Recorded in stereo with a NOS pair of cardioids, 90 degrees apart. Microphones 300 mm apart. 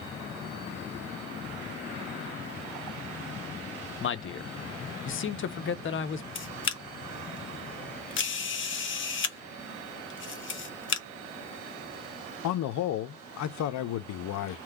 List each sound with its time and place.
4.0 s a man speaking: 45° left, 0.6 m
6.3 s a camera shutter: 40° left, 0.9 m
12.4 s a man speaking: 65° left, 0.6 m